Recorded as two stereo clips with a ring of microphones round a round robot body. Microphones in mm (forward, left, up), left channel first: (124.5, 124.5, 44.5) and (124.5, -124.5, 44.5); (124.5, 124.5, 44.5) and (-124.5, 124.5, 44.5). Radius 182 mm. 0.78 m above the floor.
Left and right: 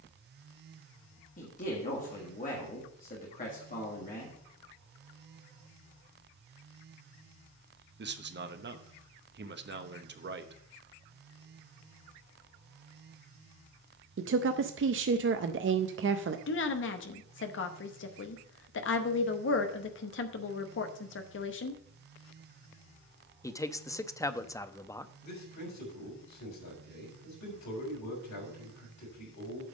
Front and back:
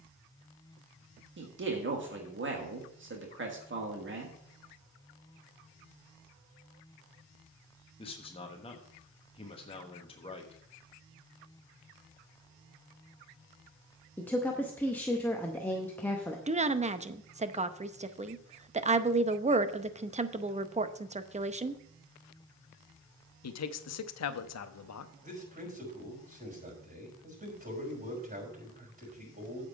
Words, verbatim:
"He did awfully well," said the crestfallen Rat. This was not enough. He must now learn to write. He took up his pea-shooter and aimed carefully. "Do not imagine," said Godfrey stiffly, "that I believe a word of the contemptible reports in circulation." He takes the six tablets out of the box. "This principle, since that day, has been thoroughly worked out in practically all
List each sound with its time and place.
1.4 s a man speaking: 145° left, 1.7 m
8.0 s a man speaking: 65° right, 1.0 m
14.2 s a woman speaking: 80° right, 0.6 m
16.5 s a woman speaking: 120° left, 0.9 m
23.4 s a man speaking: 10° left, 0.9 m
25.2 s a man speaking: 125° left, 5.5 m